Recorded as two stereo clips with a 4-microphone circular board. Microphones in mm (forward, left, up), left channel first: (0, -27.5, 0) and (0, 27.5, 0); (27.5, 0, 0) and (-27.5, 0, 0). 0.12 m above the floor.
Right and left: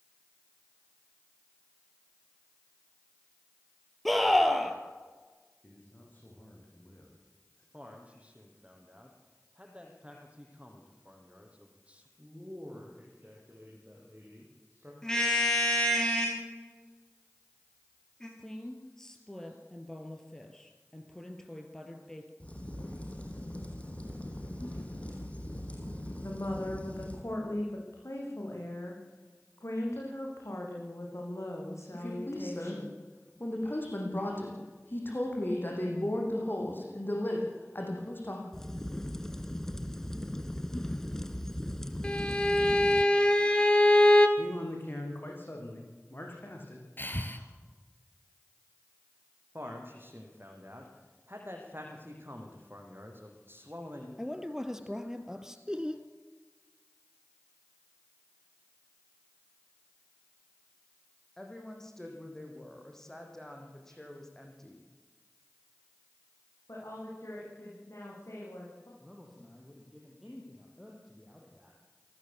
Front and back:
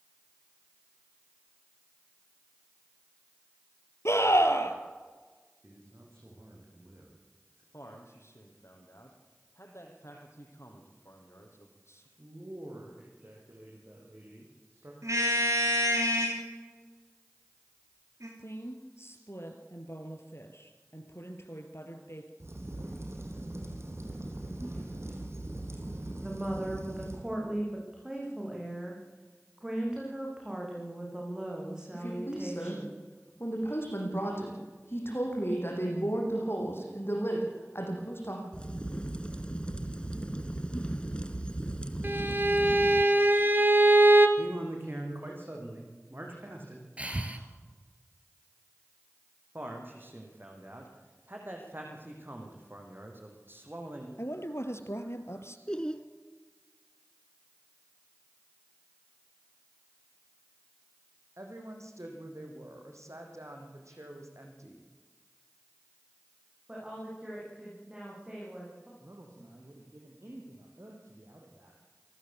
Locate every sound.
4.0 s a scream: straight ahead, 3.5 m
5.6 s a man speaking: 140° right, 9.5 m
7.7 s a man speaking: 25° left, 5.5 m
12.2 s a man speaking: 155° left, 7 m
15.0 s a car horn: 165° right, 7 m
18.4 s a woman speaking: 10° right, 3 m
22.4 s a crack: 150° right, 5 m
26.2 s a woman speaking: 105° right, 8 m
31.9 s a woman speaking: 40° right, 7 m
38.5 s a crack: 25° right, 1.6 m
42.0 s a violin: 150° right, 2 m
44.4 s a man speaking: 135° right, 7.5 m
47.0 s breathing: 120° right, 2.5 m
49.5 s a man speaking: 135° left, 6 m
54.2 s a man speaking: 15° left, 2.5 m
55.7 s laughter: 50° left, 1.1 m
61.4 s a woman speaking: 170° right, 6 m
66.7 s a woman speaking: 105° right, 9.5 m
69.0 s a man speaking: straight behind, 4.5 m